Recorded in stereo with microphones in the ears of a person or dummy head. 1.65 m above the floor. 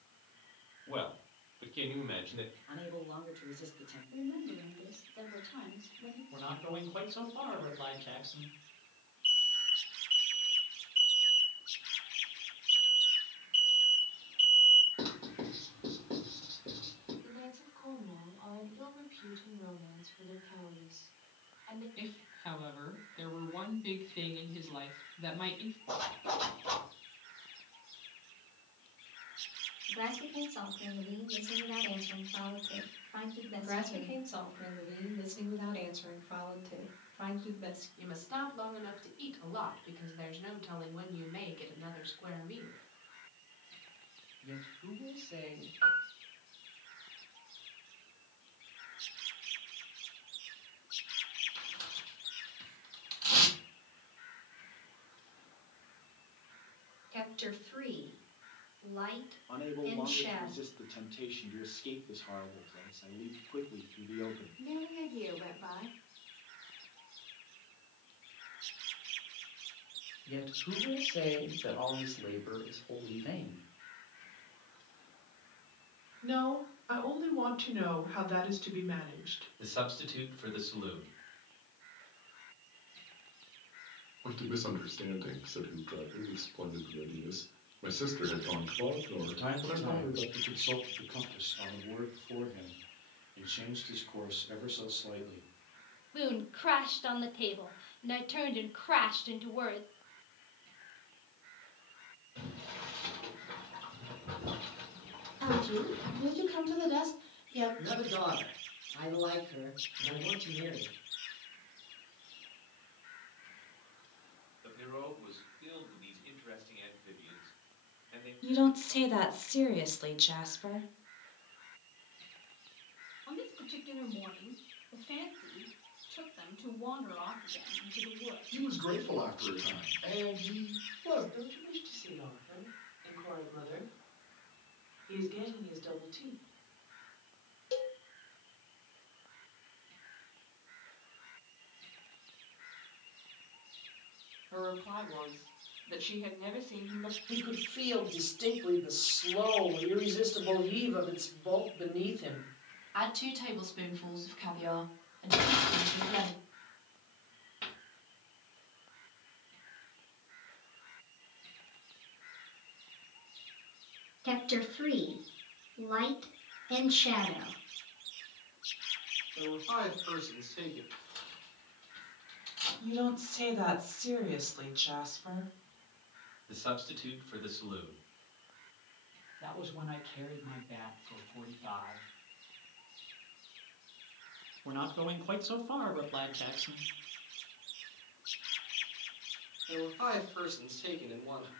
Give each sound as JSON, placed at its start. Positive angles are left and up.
{"t": 0.9, "sound": "a man speaking", "side_deg": 15, "distance_m": 0.8}
{"t": 2.7, "sound": "a man speaking", "side_deg": -70, "distance_m": 1.0}
{"t": 4.1, "sound": "a woman speaking", "side_deg": -85, "distance_m": 1.3}
{"t": 6.3, "sound": "a man speaking", "side_deg": -60, "distance_m": 1.1}
{"t": 9.2, "sound": "an alarm", "side_deg": -55, "distance_m": 0.8}
{"t": 15.0, "sound": "writing", "side_deg": -50, "distance_m": 0.9}
{"t": 17.2, "sound": "a woman speaking", "side_deg": -75, "distance_m": 1.8}
{"t": 22.0, "sound": "a woman speaking", "side_deg": 5, "distance_m": 1.1}
{"t": 25.9, "sound": "a zipper", "side_deg": -75, "distance_m": 1.1}
{"t": 29.9, "sound": "a woman speaking", "side_deg": -45, "distance_m": 1.4}
{"t": 33.6, "sound": "a woman speaking", "side_deg": -35, "distance_m": 1.3}
{"t": 38.0, "sound": "a woman speaking", "side_deg": -75, "distance_m": 1.8}
{"t": 44.4, "sound": "a woman speaking", "side_deg": -55, "distance_m": 1.0}
{"t": 45.8, "sound": "a piano", "side_deg": -40, "distance_m": 1.0}
{"t": 51.5, "sound": "tearing paper", "side_deg": -45, "distance_m": 0.7}
{"t": 57.1, "sound": "a woman speaking", "side_deg": -90, "distance_m": 1.6}
{"t": 59.5, "sound": "a man speaking", "side_deg": 30, "distance_m": 0.6}
{"t": 64.6, "sound": "a woman speaking", "side_deg": -80, "distance_m": 1.5}
{"t": 70.3, "sound": "a woman speaking", "side_deg": 45, "distance_m": 0.8}
{"t": 76.2, "sound": "a woman speaking", "side_deg": -50, "distance_m": 1.4}
{"t": 79.6, "sound": "a man speaking", "side_deg": -50, "distance_m": 1.4}
{"t": 84.2, "sound": "a man speaking", "side_deg": -20, "distance_m": 0.9}
{"t": 89.2, "sound": "a man speaking", "side_deg": -60, "distance_m": 0.7}
{"t": 96.1, "sound": "a woman speaking", "side_deg": 40, "distance_m": 0.6}
{"t": 102.3, "sound": "boiling", "side_deg": -45, "distance_m": 1.4}
{"t": 105.4, "sound": "a woman speaking", "side_deg": -35, "distance_m": 1.9}
{"t": 107.8, "sound": "a man speaking", "side_deg": -70, "distance_m": 1.2}
{"t": 114.6, "sound": "a man speaking", "side_deg": -75, "distance_m": 1.2}
{"t": 118.4, "sound": "a woman speaking", "side_deg": 50, "distance_m": 0.5}
{"t": 123.3, "sound": "a woman speaking", "side_deg": 35, "distance_m": 0.7}
{"t": 128.5, "sound": "a man speaking", "side_deg": -70, "distance_m": 1.6}
{"t": 131.3, "sound": "a woman speaking", "side_deg": -75, "distance_m": 1.6}
{"t": 137.7, "sound": "a cowbell", "side_deg": 60, "distance_m": 0.6}
{"t": 144.5, "sound": "a woman speaking", "side_deg": -25, "distance_m": 0.7}
{"t": 147.3, "sound": "a woman speaking", "side_deg": -15, "distance_m": 0.8}
{"t": 152.9, "sound": "a woman speaking", "side_deg": -40, "distance_m": 1.1}
{"t": 155.3, "sound": "an explosion", "side_deg": 45, "distance_m": 0.5}
{"t": 157.6, "sound": "a cupboard door", "side_deg": -35, "distance_m": 0.5}
{"t": 164.2, "sound": "a woman speaking", "side_deg": -50, "distance_m": 0.9}
{"t": 169.3, "sound": "a man speaking", "side_deg": -65, "distance_m": 1.7}
{"t": 170.9, "sound": "tearing paper", "side_deg": -25, "distance_m": 2.0}
{"t": 172.8, "sound": "a woman speaking", "side_deg": -70, "distance_m": 1.5}
{"t": 176.5, "sound": "a man speaking", "side_deg": -65, "distance_m": 1.6}
{"t": 179.4, "sound": "a man speaking", "side_deg": -25, "distance_m": 1.3}
{"t": 184.7, "sound": "a man speaking", "side_deg": -80, "distance_m": 0.5}
{"t": 189.7, "sound": "a man speaking", "side_deg": -75, "distance_m": 0.8}